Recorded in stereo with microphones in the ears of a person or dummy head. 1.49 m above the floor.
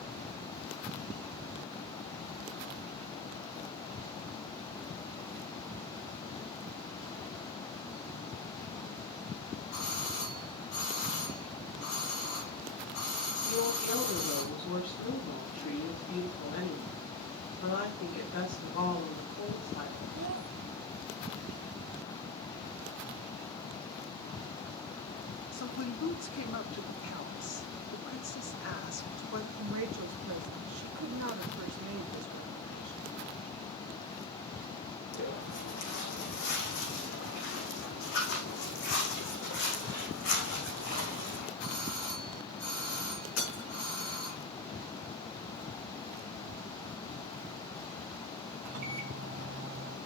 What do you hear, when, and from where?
9.7 s a doorbell: 60° left (ahead or behind), 3.5 m
13.4 s a woman speaking: 50° left (ahead or behind), 8 m
20.1 s a child speaking: 55° right (ahead or behind), 0.6 m
25.5 s a woman speaking: 65° left (ahead or behind), 1.9 m
29.6 s a woman speaking: 80° right, 1.1 m
35.1 s footsteps: 65° left (ahead or behind), 4.5 m; by 41.5 s 80° left, 7.5 m
41.6 s a doorbell: 55° left (ahead or behind), 9 m
43.4 s breaking glass: 50° left (ahead or behind), 5 m
48.6 s a microwave: 50° right (ahead or behind), 1.5 m